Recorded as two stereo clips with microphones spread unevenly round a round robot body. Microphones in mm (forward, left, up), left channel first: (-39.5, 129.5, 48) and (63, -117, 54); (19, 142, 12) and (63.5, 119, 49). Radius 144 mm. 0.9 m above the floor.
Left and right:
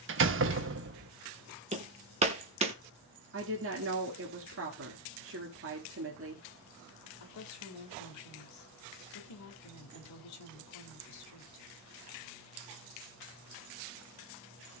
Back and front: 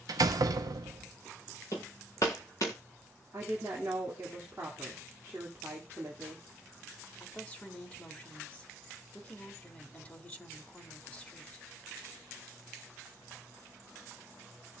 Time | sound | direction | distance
0.1 | a door slam | 25° right | 1.0 m
1.7 | hammering | 135° right | 1.1 m
3.3 | a woman speaking | 110° right | 1.9 m
7.2 | a woman speaking | 105° left | 2.5 m